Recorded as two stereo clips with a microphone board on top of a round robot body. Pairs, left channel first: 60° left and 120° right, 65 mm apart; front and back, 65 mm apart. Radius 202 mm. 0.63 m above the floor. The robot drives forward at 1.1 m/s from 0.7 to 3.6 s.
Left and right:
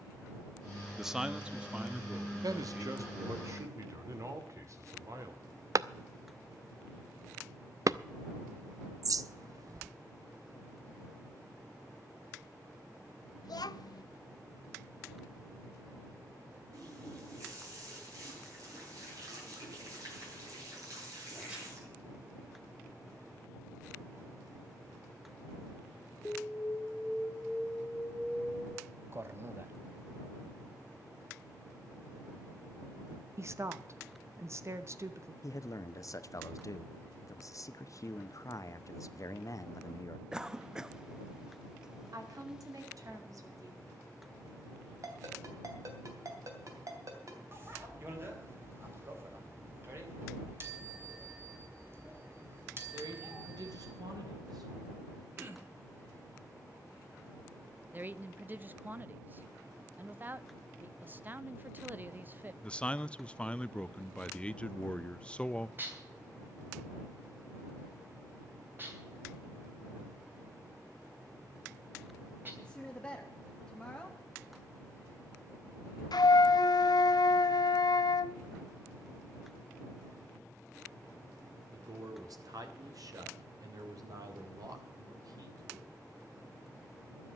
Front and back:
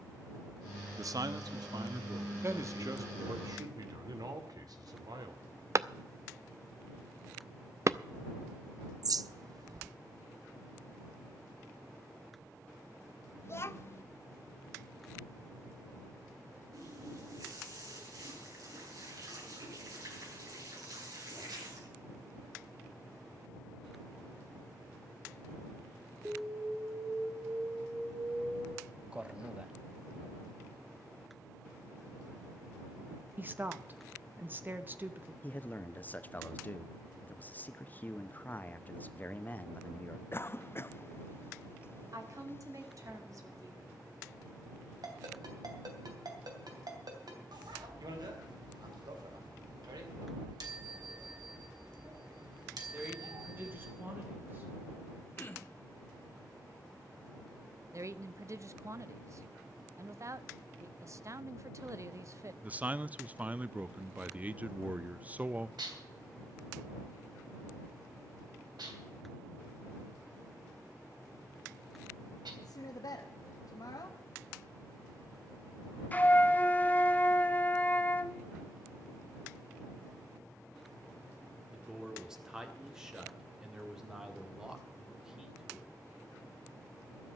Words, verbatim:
The silence was fine and good. That is just what should be done in all cases of violence. He stopped and stared stupidly. He had learned, as such fellows do, there was a secret hue and cry after this very man by the New York. I come to make terms with you. You want to do it? Go for it. Ready? They're eaten in prodigious quantities. They're eaten in prodigious quantities, and without the astounding fertility of these fish. The silence was finally broken by the aged warrior, so all. The sooner the better. Tomorrow? The door was tightly shut, and there was neither lock nor key to it.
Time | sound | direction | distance
1.0 | a man speaking | 155° left | 0.9 m
2.4 | a man speaking | 130° right | 1.1 m
5.8 | a clap | 140° right | 0.7 m
9.0 | a bird | 150° right | 0.5 m
13.4 | a child speaking | 50° left | 0.6 m
16.7 | a running tap | 155° right | 7.5 m
21.4 | chopping | 175° left | 8.5 m
26.2 | an alarm | 125° left | 2.0 m
29.1 | a man speaking | 115° right | 0.7 m
33.4 | a woman speaking | 130° right | 1.3 m
35.4 | a man speaking | 60° left | 0.9 m
40.3 | a cough | 45° right | 0.6 m
42.1 | a woman speaking | 145° right | 3 m
45.0 | a ringtone | 155° right | 3 m
47.5 | a bicycle bell | 175° right | 3 m
52.9 | a man speaking | 120° right | 3.5 m
55.4 | throat clearing | 60° right | 1.0 m
57.9 | a man speaking | 170° right | 0.8 m
62.6 | a man speaking | 125° left | 0.6 m
65.8 | dishes clattering | straight behind | 3 m
72.6 | a woman speaking | 15° right | 1.5 m
76.1 | a flute | 65° left | 0.7 m
81.7 | a man speaking | 100° right | 1.9 m